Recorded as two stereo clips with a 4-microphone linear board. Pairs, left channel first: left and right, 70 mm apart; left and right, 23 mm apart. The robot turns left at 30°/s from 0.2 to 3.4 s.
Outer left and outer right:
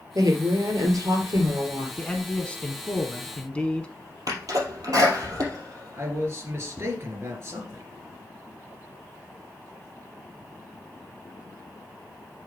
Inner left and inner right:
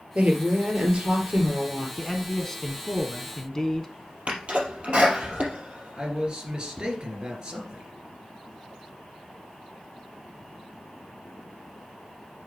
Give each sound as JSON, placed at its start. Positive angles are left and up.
{"t": 0.1, "sound": "a woman speaking", "azimuth_deg": -75, "distance_m": 2.5}
{"t": 2.0, "sound": "a man speaking", "side_deg": 20, "distance_m": 1.1}
{"t": 4.3, "sound": "a sneeze", "side_deg": -60, "distance_m": 4.0}
{"t": 6.0, "sound": "a man speaking", "side_deg": -40, "distance_m": 2.5}